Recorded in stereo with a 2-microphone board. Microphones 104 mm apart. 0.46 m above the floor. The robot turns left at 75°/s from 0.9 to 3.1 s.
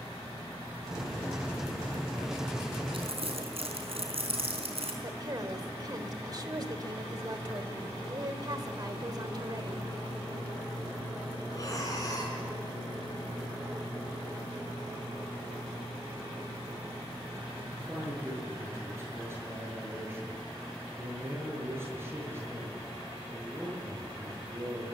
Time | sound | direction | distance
2.9 | crumpling | 60° right (ahead or behind) | 4.5 m
5.0 | a woman speaking | 40° right (ahead or behind) | 1.8 m
11.5 | breathing | 35° left (ahead or behind) | 5.5 m
17.6 | a man speaking | 25° right (ahead or behind) | 9 m